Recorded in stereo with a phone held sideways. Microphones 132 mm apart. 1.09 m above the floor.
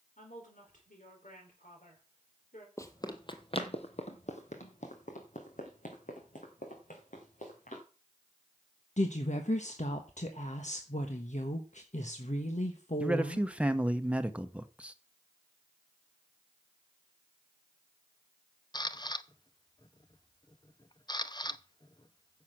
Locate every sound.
0.2 s a woman speaking: 75° left (ahead or behind), 4.5 m
2.8 s running footsteps: 20° left (ahead or behind), 1.5 m; by 7.8 s 70° left (ahead or behind), 5 m
9.0 s a woman speaking: 60° left (ahead or behind), 1.2 m
13.0 s a man speaking: 10° right (ahead or behind), 0.9 m
18.7 s a camera shutter: 30° left (ahead or behind), 0.6 m